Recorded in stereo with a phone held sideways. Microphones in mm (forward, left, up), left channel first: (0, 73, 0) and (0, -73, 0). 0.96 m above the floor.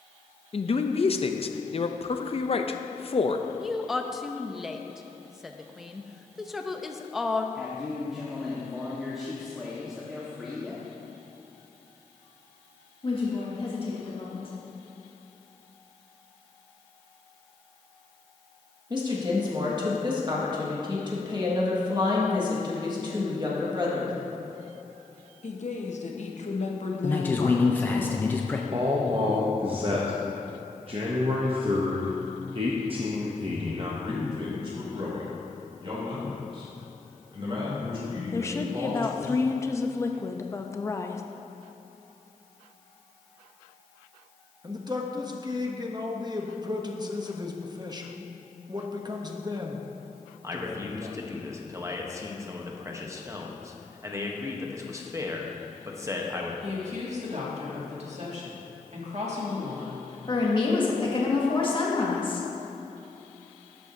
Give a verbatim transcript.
In doing these things, they were perfectly right, for... You are too late, said the queen. The trouble is on... Have you gentlemen informed your chief slaves that they are free yet? Winterborne hesitated a moment. Mister Dinsmore took this opportunity to pay another flying visit to his two younger brethren. He gazed at each remembered... The night is waning fast, and it is pre... All on Gazette, January third, eighteen eighty-nine. Things were growing. Young lemons. And the man was reading... There should be about three inches of liquid above the rise. And the doctor's gig and all the appurtenances of his profession. What becomes of them? I refused to do this until I had seen some of the precious stones, and they agreed that this was fair, but said I would... He accused the doctor of the deception, and crossing the lawn... Her and me was a picking him before sunrise.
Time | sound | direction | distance
0.5 | a man speaking | 40° left (ahead or behind) | 0.5 m
3.6 | a woman speaking | centre (ahead or behind) | 0.6 m
7.5 | a man speaking | centre (ahead or behind) | 1.3 m
13.0 | a woman speaking | 40° left (ahead or behind) | 1.6 m
18.9 | a woman speaking | 30° right (ahead or behind) | 1.6 m
25.4 | a woman speaking | 55° left (ahead or behind) | 1.0 m
27.0 | a man speaking | 15° left (ahead or behind) | 0.6 m
28.7 | a man speaking | 40° right (ahead or behind) | 0.8 m
34.0 | a man speaking | 40° right (ahead or behind) | 3 m
38.3 | a woman speaking | 20° left (ahead or behind) | 0.6 m
44.6 | a man speaking | 30° right (ahead or behind) | 0.9 m
50.4 | a man speaking | 20° right (ahead or behind) | 1.0 m
56.6 | a woman speaking | 50° right (ahead or behind) | 2.0 m
60.3 | a woman speaking | 35° left (ahead or behind) | 1.6 m